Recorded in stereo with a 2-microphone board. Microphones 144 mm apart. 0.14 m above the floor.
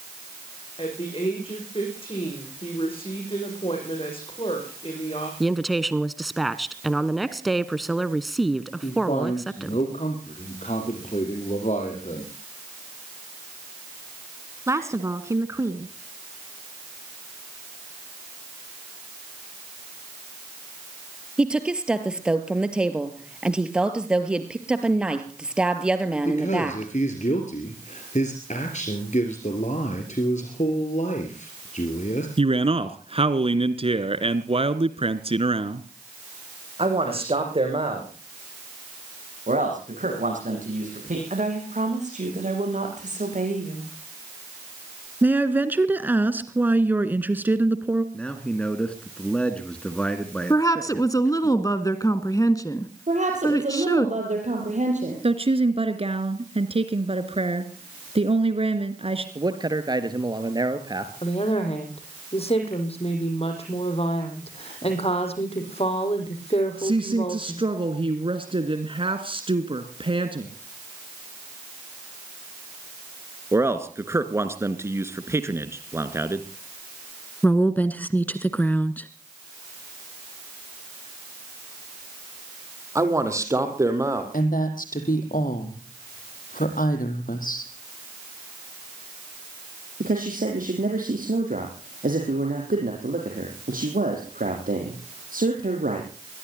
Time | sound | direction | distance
0.8 | a woman speaking | 40° left (ahead or behind) | 7.5 m
5.4 | a woman speaking | centre (ahead or behind) | 1.1 m
8.8 | a man speaking | 55° left (ahead or behind) | 4.5 m
14.7 | a woman speaking | 20° right (ahead or behind) | 1.4 m
21.4 | a woman speaking | 5° right (ahead or behind) | 2.5 m
26.2 | a man speaking | 60° left (ahead or behind) | 3 m
32.4 | a man speaking | 45° right (ahead or behind) | 1.5 m
36.8 | a man speaking | 40° right (ahead or behind) | 8 m
39.5 | a man speaking | 65° right (ahead or behind) | 9.5 m
41.3 | a woman speaking | 55° right (ahead or behind) | 9 m
45.2 | a woman speaking | 15° right (ahead or behind) | 1.5 m
48.1 | a man speaking | 10° left (ahead or behind) | 1.8 m
50.5 | a woman speaking | 25° left (ahead or behind) | 1.6 m
53.1 | a woman speaking | 60° right (ahead or behind) | 4.5 m
55.2 | a woman speaking | 45° right (ahead or behind) | 2 m
59.4 | a man speaking | 30° right (ahead or behind) | 2.5 m
61.2 | a woman speaking | 45° left (ahead or behind) | 5.5 m
66.8 | a woman speaking | 40° right (ahead or behind) | 1.8 m
73.5 | a man speaking | 20° right (ahead or behind) | 1.9 m
77.4 | a woman speaking | 10° left (ahead or behind) | 1.4 m
83.0 | a man speaking | 20° right (ahead or behind) | 4.5 m
84.3 | a woman speaking | 75° left (ahead or behind) | 4.5 m
90.0 | a man speaking | 75° right (ahead or behind) | 4.5 m